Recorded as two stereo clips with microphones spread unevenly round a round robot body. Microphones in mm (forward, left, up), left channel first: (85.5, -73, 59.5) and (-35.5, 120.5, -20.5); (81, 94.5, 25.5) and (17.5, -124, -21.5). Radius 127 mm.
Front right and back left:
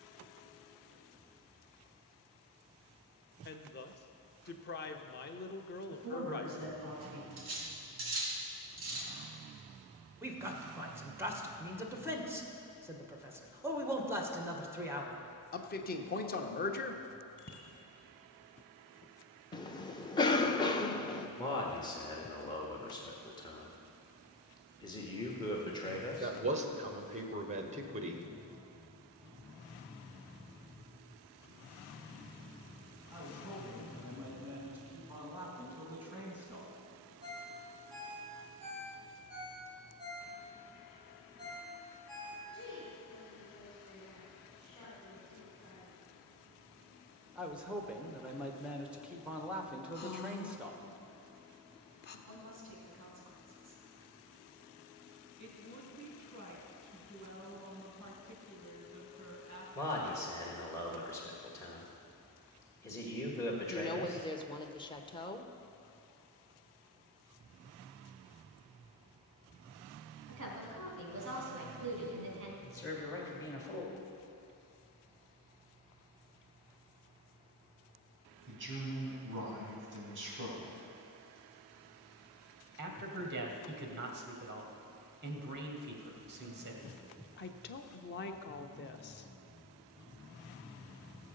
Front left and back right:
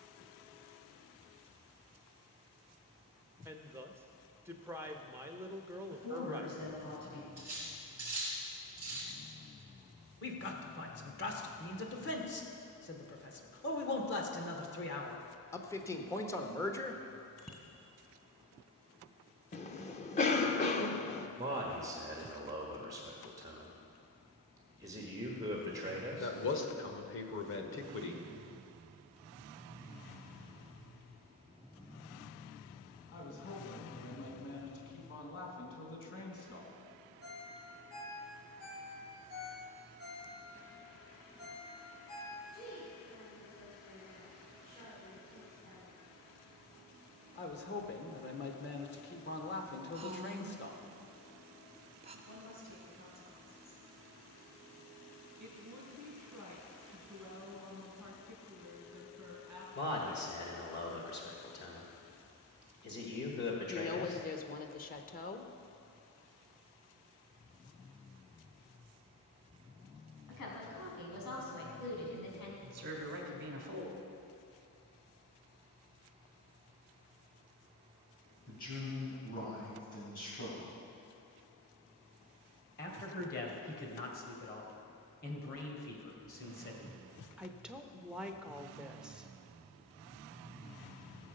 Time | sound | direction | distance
3.5 | a woman speaking | 85° right | 0.8 m
5.9 | a man speaking | 115° left | 4 m
7.4 | cutlery clinking | 170° left | 2.5 m
10.2 | a man speaking | 90° left | 1.7 m
15.5 | a man speaking | 15° right | 1.0 m
17.4 | a bicycle bell | straight ahead | 2.5 m
19.5 | a cough | 40° left | 0.8 m
21.4 | a man speaking | 150° right | 1.4 m
26.2 | a man speaking | 110° left | 1.3 m
33.1 | a man speaking | 45° left | 3.5 m
37.2 | a ringtone | 55° left | 5 m
42.5 | a woman speaking | 20° left | 4 m
47.4 | a man speaking | 80° left | 1.5 m
49.9 | a woman speaking | 105° right | 1.1 m
52.3 | a woman speaking | 130° left | 3.5 m
55.4 | a woman speaking | 165° left | 3.5 m
59.8 | a man speaking | 35° left | 1.9 m
63.7 | a woman speaking | 25° left | 1.1 m
70.3 | a woman speaking | 105° left | 3.5 m
72.6 | a man speaking | 145° right | 2.5 m
78.5 | a man speaking | 135° left | 3.5 m
82.8 | a man speaking | 135° left | 2 m
87.4 | a woman speaking | 55° right | 0.8 m